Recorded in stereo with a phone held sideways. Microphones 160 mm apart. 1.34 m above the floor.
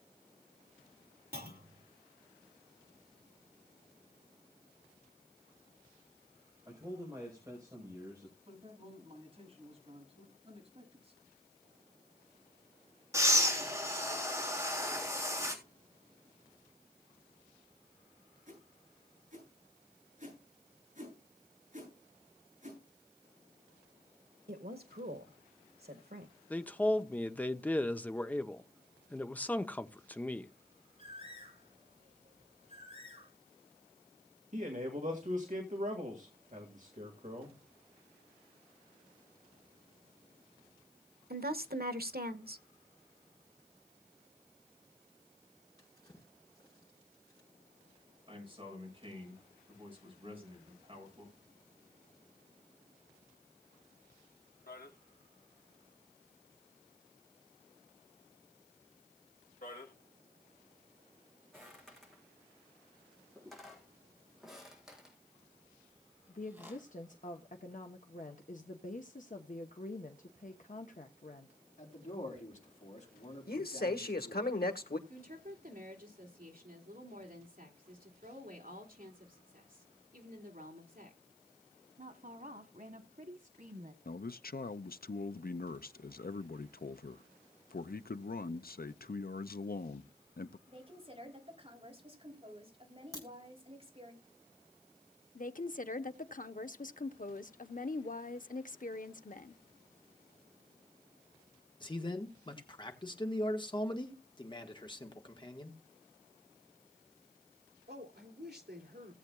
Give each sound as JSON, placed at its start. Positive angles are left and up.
{"t": 1.3, "sound": "a clunk", "side_deg": -70, "distance_m": 1.4}
{"t": 6.7, "sound": "a man speaking", "side_deg": -20, "distance_m": 4.5}
{"t": 8.4, "sound": "a man speaking", "side_deg": -35, "distance_m": 7.5}
{"t": 13.1, "sound": "breathing", "side_deg": -15, "distance_m": 3.5}
{"t": 18.5, "sound": "a whoosh", "side_deg": -50, "distance_m": 9.5}
{"t": 24.5, "sound": "a woman speaking", "side_deg": -70, "distance_m": 1.0}
{"t": 26.5, "sound": "a man speaking", "side_deg": 10, "distance_m": 0.7}
{"t": 31.0, "sound": "a bird", "side_deg": -35, "distance_m": 9.5}
{"t": 34.5, "sound": "a man speaking", "side_deg": -50, "distance_m": 2.0}
{"t": 41.3, "sound": "a woman speaking", "side_deg": -70, "distance_m": 0.9}
{"t": 45.8, "sound": "a drawer", "side_deg": 25, "distance_m": 6.5}
{"t": 48.3, "sound": "a man speaking", "side_deg": -30, "distance_m": 8.0}
{"t": 54.7, "sound": "a man speaking", "side_deg": 75, "distance_m": 1.1}
{"t": 59.6, "sound": "a man speaking", "side_deg": 55, "distance_m": 2.0}
{"t": 61.5, "sound": "footsteps", "side_deg": 5, "distance_m": 6.5}
{"t": 66.3, "sound": "a woman speaking", "side_deg": 55, "distance_m": 1.0}
{"t": 71.8, "sound": "a man speaking", "side_deg": 50, "distance_m": 3.5}
{"t": 73.5, "sound": "a man speaking", "side_deg": 70, "distance_m": 1.5}
{"t": 75.1, "sound": "a woman speaking", "side_deg": -60, "distance_m": 3.0}
{"t": 82.0, "sound": "a woman speaking", "side_deg": -55, "distance_m": 1.1}
{"t": 84.0, "sound": "a man speaking", "side_deg": 65, "distance_m": 0.5}
{"t": 90.7, "sound": "a woman speaking", "side_deg": -35, "distance_m": 3.0}
{"t": 93.1, "sound": "a crack", "side_deg": 25, "distance_m": 4.0}
{"t": 95.3, "sound": "a woman speaking", "side_deg": 55, "distance_m": 0.8}
{"t": 101.8, "sound": "a man speaking", "side_deg": 30, "distance_m": 1.7}
{"t": 107.9, "sound": "a man speaking", "side_deg": -80, "distance_m": 3.0}